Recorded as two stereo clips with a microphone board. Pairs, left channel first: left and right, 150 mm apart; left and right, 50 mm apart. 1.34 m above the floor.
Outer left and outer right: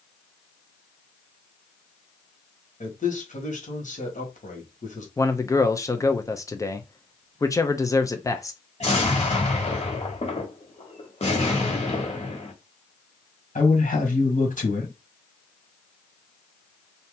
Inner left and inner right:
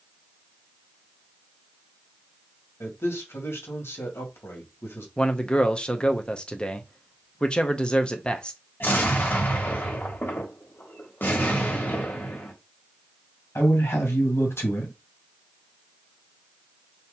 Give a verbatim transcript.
At this, Featherstone sat upright with his... One of the girls shall go with us today, whichever deserves it best. I would have you look to it.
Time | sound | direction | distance
2.8 | a man speaking | 65° left (ahead or behind) | 1.5 m
5.2 | a man speaking | 25° left (ahead or behind) | 0.6 m
8.8 | an explosion | 50° left (ahead or behind) | 1.5 m
13.6 | a man speaking | 70° left (ahead or behind) | 1.8 m